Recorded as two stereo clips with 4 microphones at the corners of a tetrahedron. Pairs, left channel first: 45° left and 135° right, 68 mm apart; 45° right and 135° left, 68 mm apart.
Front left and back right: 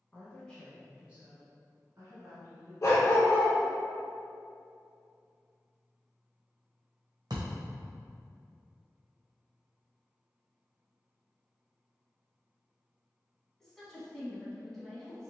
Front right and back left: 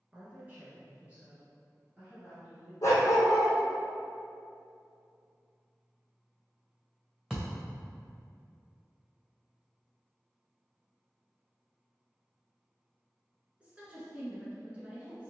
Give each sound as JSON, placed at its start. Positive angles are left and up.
{"t": 0.1, "sound": "a woman speaking", "azimuth_deg": 90, "distance_m": 1.2}
{"t": 2.8, "sound": "a dog barking", "azimuth_deg": 0, "distance_m": 1.4}
{"t": 7.3, "sound": "a thud", "azimuth_deg": -140, "distance_m": 1.3}
{"t": 13.6, "sound": "a woman speaking", "azimuth_deg": 120, "distance_m": 1.1}